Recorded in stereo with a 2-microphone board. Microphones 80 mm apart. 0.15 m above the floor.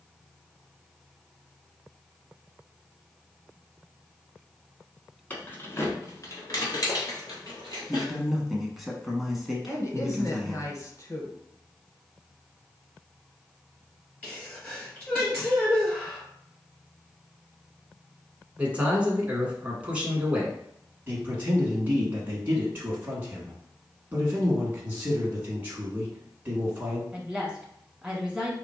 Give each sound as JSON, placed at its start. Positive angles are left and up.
{"t": 5.3, "sound": "keys jangling", "side_deg": 20, "distance_m": 1.0}
{"t": 7.9, "sound": "a man speaking", "side_deg": -5, "distance_m": 1.0}
{"t": 9.7, "sound": "a woman speaking", "side_deg": 40, "distance_m": 1.3}
{"t": 14.2, "sound": "a sneeze", "side_deg": 25, "distance_m": 1.9}
{"t": 18.6, "sound": "a man speaking", "side_deg": -20, "distance_m": 1.3}
{"t": 21.1, "sound": "a man speaking", "side_deg": -20, "distance_m": 1.2}
{"t": 27.1, "sound": "a woman speaking", "side_deg": -10, "distance_m": 1.0}